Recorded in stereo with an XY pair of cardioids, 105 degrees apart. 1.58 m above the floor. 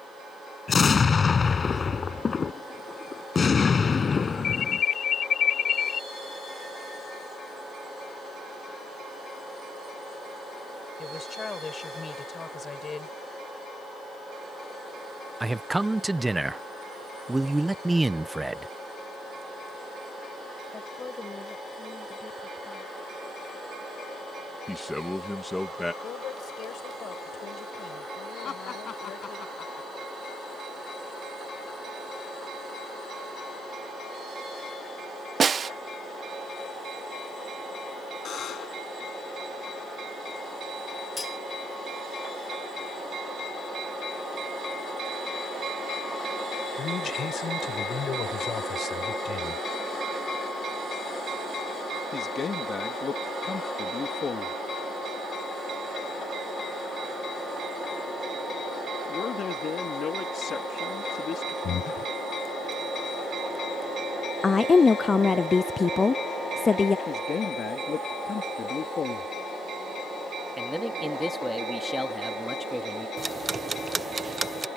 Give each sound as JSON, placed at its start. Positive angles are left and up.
{"t": 0.7, "sound": "an explosion", "azimuth_deg": 35}
{"t": 4.4, "sound": "an alarm", "azimuth_deg": 50}
{"t": 11.0, "sound": "a woman speaking", "azimuth_deg": 30}
{"t": 15.4, "sound": "a man speaking", "azimuth_deg": -10}
{"t": 20.7, "sound": "a woman speaking", "azimuth_deg": 30}
{"t": 24.7, "sound": "a man speaking", "azimuth_deg": 10}
{"t": 26.0, "sound": "a woman speaking", "azimuth_deg": 65}
{"t": 28.4, "sound": "laughter", "azimuth_deg": 50}
{"t": 35.4, "sound": "a snare drum", "azimuth_deg": -40}
{"t": 38.2, "sound": "a buzzer", "azimuth_deg": 60}
{"t": 41.2, "sound": "cutlery clinking", "azimuth_deg": 25}
{"t": 46.8, "sound": "a man speaking", "azimuth_deg": 55}
{"t": 52.1, "sound": "a man speaking", "azimuth_deg": 40}
{"t": 59.1, "sound": "a man speaking", "azimuth_deg": 55}
{"t": 61.6, "sound": "breathing", "azimuth_deg": 55}
{"t": 64.4, "sound": "a woman speaking", "azimuth_deg": 30}
{"t": 67.1, "sound": "a man speaking", "azimuth_deg": 45}
{"t": 70.6, "sound": "a man speaking", "azimuth_deg": 5}
{"t": 73.2, "sound": "ticking", "azimuth_deg": -30}